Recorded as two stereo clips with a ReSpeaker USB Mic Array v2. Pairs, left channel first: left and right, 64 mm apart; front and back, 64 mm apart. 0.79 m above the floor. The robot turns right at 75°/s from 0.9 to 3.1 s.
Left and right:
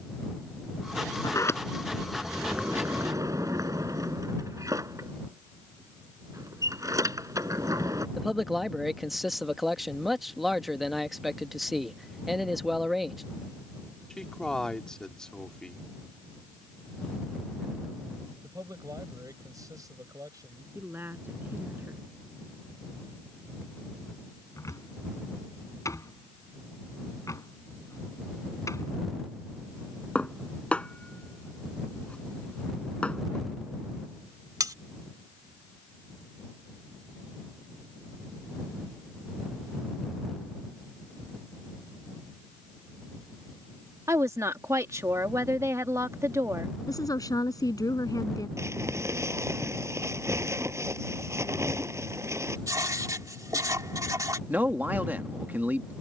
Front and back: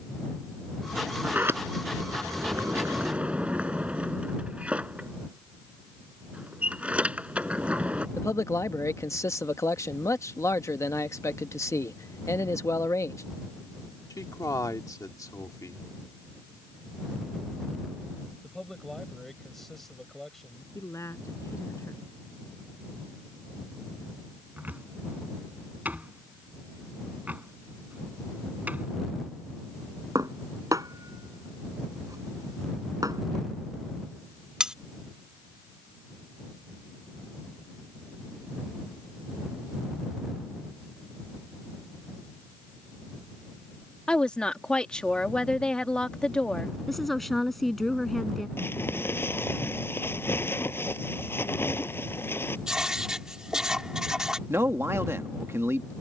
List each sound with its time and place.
1.2 s a sliding door: 110° left; by 8.1 s 110° right
8.2 s a man speaking: 5° right
14.1 s a man speaking: 10° left
18.4 s a man speaking: 85° right
20.8 s a woman speaking: 40° right
24.6 s a cupboard door: 115° left
30.1 s dishes clattering: 160° left
34.6 s cutlery clinking: 105° right
44.1 s a woman speaking: 75° right
46.9 s a woman speaking: 85° left
48.6 s crumpling: 50° right
52.7 s writing: 100° right
54.5 s a man speaking: 145° right